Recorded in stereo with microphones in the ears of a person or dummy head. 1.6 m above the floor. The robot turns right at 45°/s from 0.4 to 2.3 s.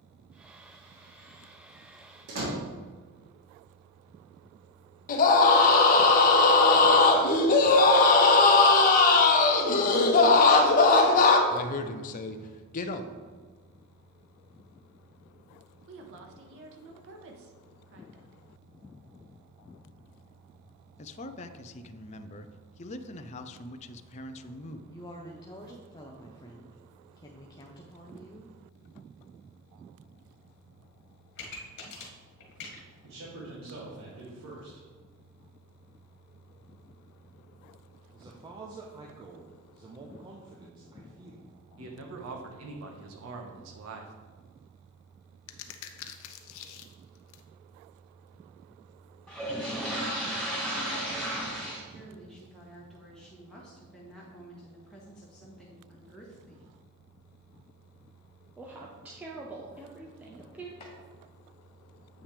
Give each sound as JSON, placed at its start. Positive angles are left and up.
{"t": 2.3, "sound": "a door slam", "side_deg": -60, "distance_m": 3.0}
{"t": 5.1, "sound": "a scream", "side_deg": 50, "distance_m": 1.2}
{"t": 11.5, "sound": "a man speaking", "side_deg": 45, "distance_m": 0.7}
{"t": 15.9, "sound": "a woman speaking", "side_deg": -65, "distance_m": 1.2}
{"t": 21.0, "sound": "a man speaking", "side_deg": 35, "distance_m": 0.5}
{"t": 24.9, "sound": "a woman speaking", "side_deg": 25, "distance_m": 0.7}
{"t": 31.4, "sound": "a pop", "side_deg": 65, "distance_m": 1.7}
{"t": 33.0, "sound": "a man speaking", "side_deg": -80, "distance_m": 2.5}
{"t": 38.1, "sound": "a man speaking", "side_deg": -25, "distance_m": 0.9}
{"t": 41.8, "sound": "a man speaking", "side_deg": -70, "distance_m": 1.3}
{"t": 45.5, "sound": "a crack", "side_deg": 75, "distance_m": 0.6}
{"t": 49.3, "sound": "a toilet flushing", "side_deg": 10, "distance_m": 2.5}
{"t": 51.9, "sound": "a woman speaking", "side_deg": 5, "distance_m": 1.3}
{"t": 58.6, "sound": "a woman speaking", "side_deg": -10, "distance_m": 0.8}
{"t": 60.8, "sound": "chopping", "side_deg": 35, "distance_m": 1.4}